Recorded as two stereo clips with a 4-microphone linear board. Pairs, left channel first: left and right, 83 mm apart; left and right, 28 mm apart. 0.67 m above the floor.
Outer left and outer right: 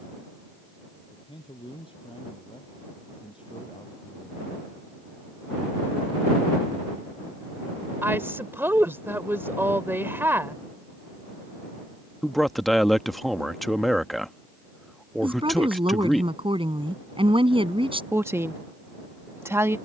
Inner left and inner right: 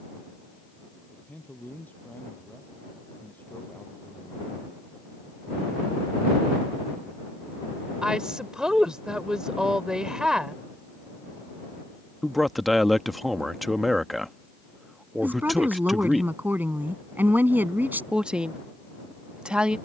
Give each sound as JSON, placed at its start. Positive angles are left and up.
{"t": 1.1, "sound": "a man speaking", "side_deg": 70}
{"t": 8.0, "sound": "a woman speaking", "side_deg": -25}
{"t": 12.2, "sound": "a man speaking", "side_deg": 0}
{"t": 15.2, "sound": "a woman speaking", "side_deg": -75}
{"t": 18.1, "sound": "a woman speaking", "side_deg": -30}